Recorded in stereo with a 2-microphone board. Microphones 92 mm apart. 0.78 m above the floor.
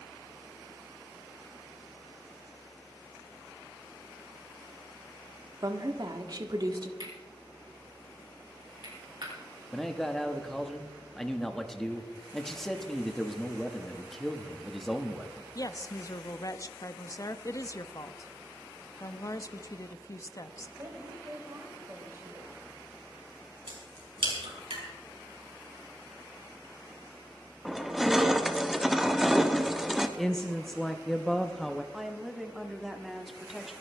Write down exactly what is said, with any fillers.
From her bag, she produced it. When I got out of the cauldron, I knew not what to do, and she said to me that there was no weapon that would kill him but his own weapon. Yes, miserable wretch, cried Musarif, it is your fault. Danglars retreated a few steps. Incidents like the above, however, I am living under that man's protection.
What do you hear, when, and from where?
5.6 s a woman speaking: 50° right (ahead or behind), 1.4 m
7.0 s cutlery clinking: 55° right (ahead or behind), 5.5 m
9.7 s a man speaking: 5° left (ahead or behind), 1.3 m
15.6 s a woman speaking: 40° left (ahead or behind), 0.6 m
20.8 s a woman speaking: 40° right (ahead or behind), 4.5 m
23.7 s a crack: 70° right (ahead or behind), 5 m
27.6 s crushing: 5° right (ahead or behind), 1.0 m
30.2 s a woman speaking: 5° left (ahead or behind), 0.7 m
31.9 s a woman speaking: 5° right (ahead or behind), 1.4 m